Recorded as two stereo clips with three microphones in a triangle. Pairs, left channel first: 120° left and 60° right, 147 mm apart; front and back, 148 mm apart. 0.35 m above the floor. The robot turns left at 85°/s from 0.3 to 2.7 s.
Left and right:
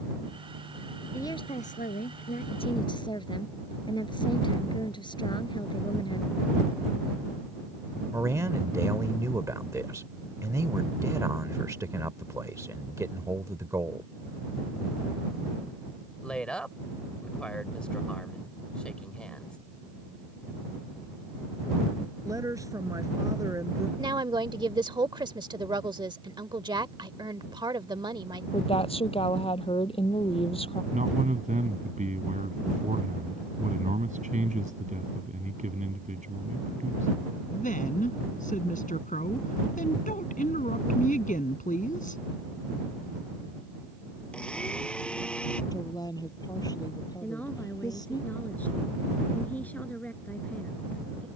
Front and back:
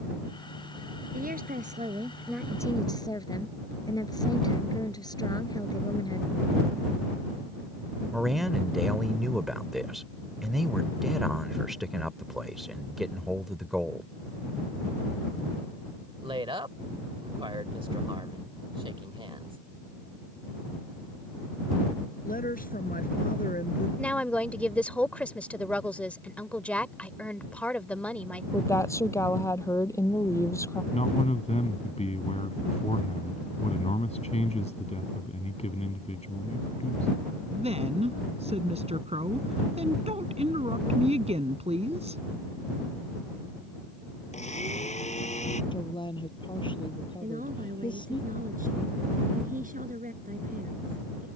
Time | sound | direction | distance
1.1 | a woman speaking | 165° right | ?
8.1 | a man speaking | 95° right | ?
16.2 | a woman speaking | 160° right | ?
22.2 | a woman speaking | 10° left | ?
24.0 | a woman speaking | 70° right | ?
28.5 | a woman speaking | 70° left | ?
30.9 | a man speaking | 35° right | ?
37.5 | a woman speaking | 140° left | ?
44.3 | a blender | 35° left | ?
45.7 | a woman speaking | 55° left | ?
47.2 | a woman speaking | 160° right | ?